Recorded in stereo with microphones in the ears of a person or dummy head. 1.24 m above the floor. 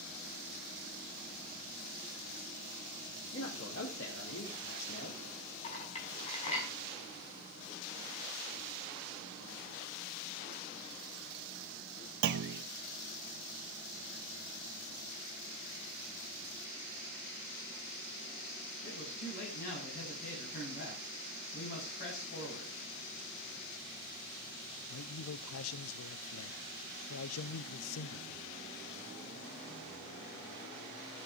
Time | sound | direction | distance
3.3 | a man speaking | 70° left (ahead or behind) | 3.5 m
5.6 | a clink | 40° left (ahead or behind) | 5 m
12.2 | a clunk | 60° right (ahead or behind) | 0.9 m
18.8 | a man speaking | 50° left (ahead or behind) | 8.5 m
24.9 | a man speaking | 85° left | 0.8 m